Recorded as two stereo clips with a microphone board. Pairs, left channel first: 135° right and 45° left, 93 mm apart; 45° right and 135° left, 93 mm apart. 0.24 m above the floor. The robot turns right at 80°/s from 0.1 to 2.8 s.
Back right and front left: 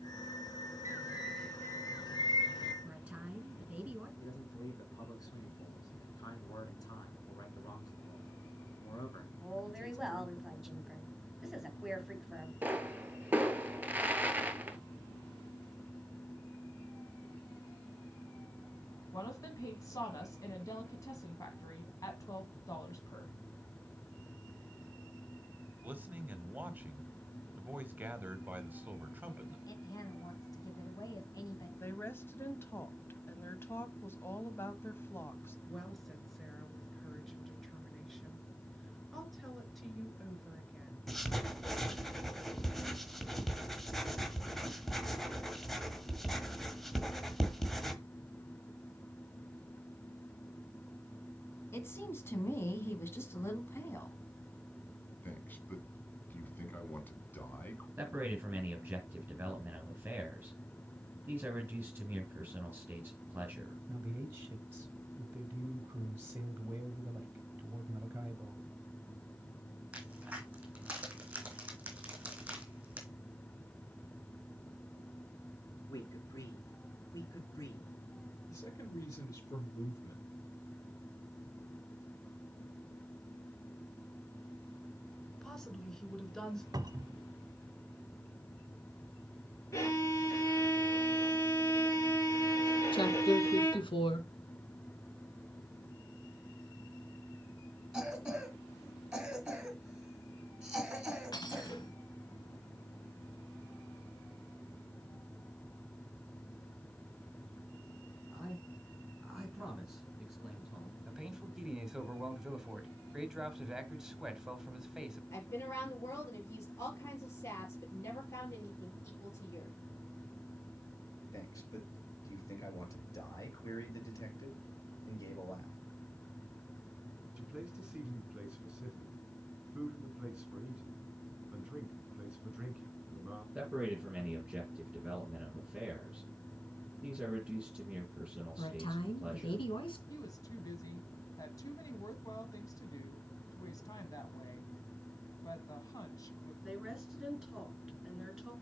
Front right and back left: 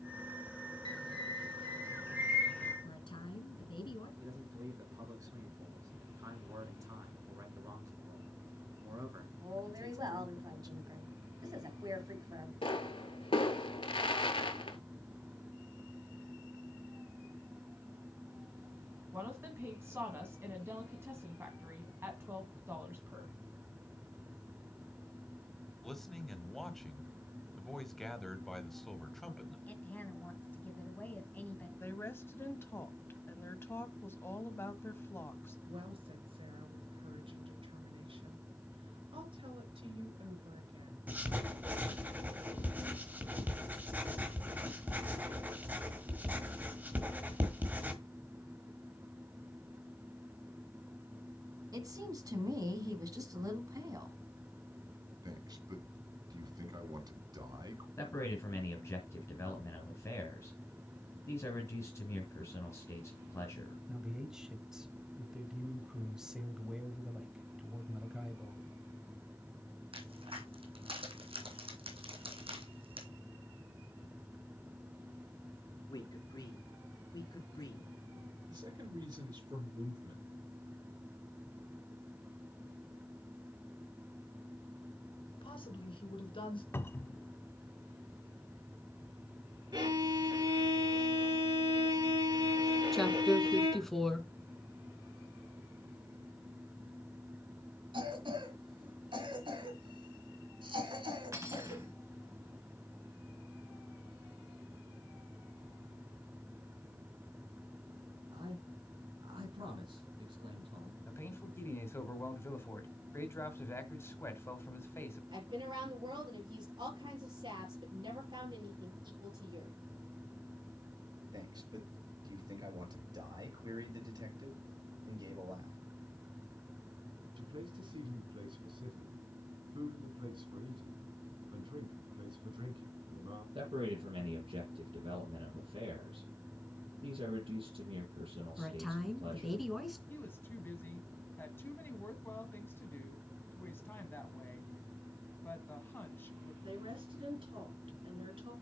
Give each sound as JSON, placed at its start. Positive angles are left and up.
{"t": 0.8, "sound": "a bird", "azimuth_deg": 100, "distance_m": 1.1}
{"t": 2.8, "sound": "a woman speaking", "azimuth_deg": -30, "distance_m": 2.5}
{"t": 4.2, "sound": "a man speaking", "azimuth_deg": -175, "distance_m": 2.5}
{"t": 9.4, "sound": "a woman speaking", "azimuth_deg": 130, "distance_m": 1.5}
{"t": 12.6, "sound": "a pop", "azimuth_deg": -25, "distance_m": 0.9}
{"t": 19.1, "sound": "a woman speaking", "azimuth_deg": -170, "distance_m": 1.6}
{"t": 25.8, "sound": "a man speaking", "azimuth_deg": 35, "distance_m": 1.1}
{"t": 29.7, "sound": "a woman speaking", "azimuth_deg": -110, "distance_m": 1.8}
{"t": 31.8, "sound": "a woman speaking", "azimuth_deg": -90, "distance_m": 1.1}
{"t": 35.7, "sound": "a woman speaking", "azimuth_deg": 140, "distance_m": 3.0}
{"t": 41.1, "sound": "writing", "azimuth_deg": 145, "distance_m": 1.5}
{"t": 51.7, "sound": "a woman speaking", "azimuth_deg": 170, "distance_m": 1.8}
{"t": 55.2, "sound": "a man speaking", "azimuth_deg": 160, "distance_m": 2.0}
{"t": 58.0, "sound": "a man speaking", "azimuth_deg": -10, "distance_m": 1.7}
{"t": 63.9, "sound": "a man speaking", "azimuth_deg": 60, "distance_m": 1.3}
{"t": 69.9, "sound": "a crack", "azimuth_deg": 120, "distance_m": 2.5}
{"t": 75.9, "sound": "a man speaking", "azimuth_deg": -85, "distance_m": 3.5}
{"t": 78.5, "sound": "a man speaking", "azimuth_deg": 180, "distance_m": 4.0}
{"t": 85.4, "sound": "a woman speaking", "azimuth_deg": -50, "distance_m": 3.0}
{"t": 86.7, "sound": "a cupboard door", "azimuth_deg": 10, "distance_m": 0.6}
{"t": 89.7, "sound": "a violin", "azimuth_deg": 170, "distance_m": 4.5}
{"t": 92.9, "sound": "a woman speaking", "azimuth_deg": -130, "distance_m": 1.9}
{"t": 97.9, "sound": "a cough", "azimuth_deg": 125, "distance_m": 2.5}
{"t": 101.3, "sound": "cutlery clinking", "azimuth_deg": -170, "distance_m": 1.6}
{"t": 108.3, "sound": "a man speaking", "azimuth_deg": 125, "distance_m": 2.5}
{"t": 111.1, "sound": "a man speaking", "azimuth_deg": -30, "distance_m": 1.6}
{"t": 115.3, "sound": "a woman speaking", "azimuth_deg": 165, "distance_m": 4.0}
{"t": 121.3, "sound": "a man speaking", "azimuth_deg": 175, "distance_m": 4.5}
{"t": 127.4, "sound": "a man speaking", "azimuth_deg": 125, "distance_m": 2.5}
{"t": 133.6, "sound": "a man speaking", "azimuth_deg": 120, "distance_m": 3.5}
{"t": 138.6, "sound": "a woman speaking", "azimuth_deg": -135, "distance_m": 2.5}
{"t": 140.1, "sound": "a woman speaking", "azimuth_deg": -105, "distance_m": 1.7}
{"t": 146.6, "sound": "a woman speaking", "azimuth_deg": 130, "distance_m": 4.0}